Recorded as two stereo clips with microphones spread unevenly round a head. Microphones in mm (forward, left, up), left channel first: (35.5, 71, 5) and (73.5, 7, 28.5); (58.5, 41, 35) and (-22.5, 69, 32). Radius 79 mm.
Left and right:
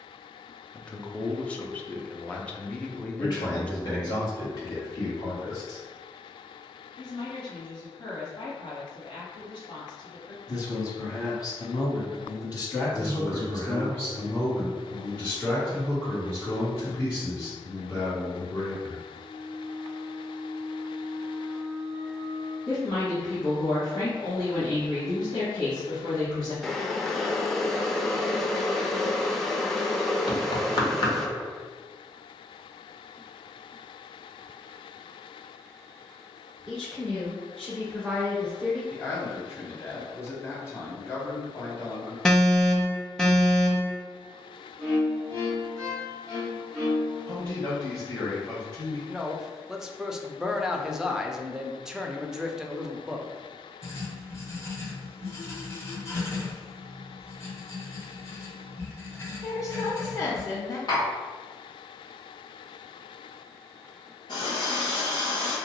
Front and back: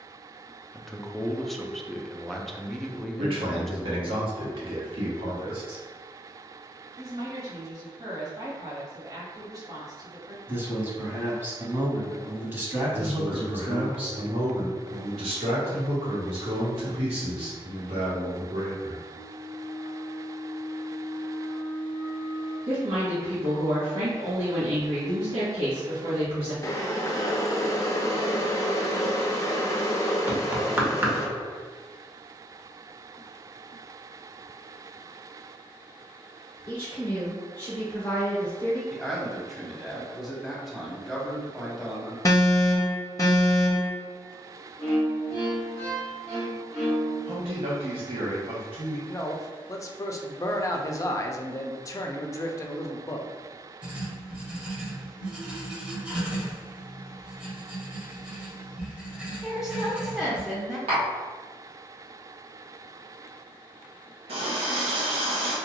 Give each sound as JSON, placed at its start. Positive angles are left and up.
{"t": 0.7, "sound": "a man speaking", "azimuth_deg": 70, "distance_m": 0.5}
{"t": 3.2, "sound": "a man speaking", "azimuth_deg": 145, "distance_m": 0.9}
{"t": 7.0, "sound": "a woman speaking", "azimuth_deg": 110, "distance_m": 1.1}
{"t": 10.5, "sound": "a man speaking", "azimuth_deg": 95, "distance_m": 1.1}
{"t": 12.9, "sound": "a man speaking", "azimuth_deg": -165, "distance_m": 1.1}
{"t": 19.1, "sound": "a flute", "azimuth_deg": -145, "distance_m": 1.3}
{"t": 22.7, "sound": "a woman speaking", "azimuth_deg": 180, "distance_m": 0.8}
{"t": 26.6, "sound": "boiling", "azimuth_deg": 35, "distance_m": 0.5}
{"t": 30.3, "sound": "knocking", "azimuth_deg": 95, "distance_m": 0.8}
{"t": 36.7, "sound": "a woman speaking", "azimuth_deg": 35, "distance_m": 1.0}
{"t": 38.9, "sound": "a man speaking", "azimuth_deg": 70, "distance_m": 1.0}
{"t": 42.2, "sound": "an alarm", "azimuth_deg": 30, "distance_m": 0.7}
{"t": 44.8, "sound": "a violin", "azimuth_deg": -140, "distance_m": 1.1}
{"t": 47.3, "sound": "a man speaking", "azimuth_deg": -155, "distance_m": 0.7}
{"t": 49.1, "sound": "a man speaking", "azimuth_deg": 30, "distance_m": 0.5}
{"t": 53.8, "sound": "writing", "azimuth_deg": 90, "distance_m": 1.0}
{"t": 59.4, "sound": "a woman speaking", "azimuth_deg": 80, "distance_m": 0.7}
{"t": 60.9, "sound": "tapping", "azimuth_deg": -170, "distance_m": 1.1}
{"t": 64.3, "sound": "a running tap", "azimuth_deg": 180, "distance_m": 0.6}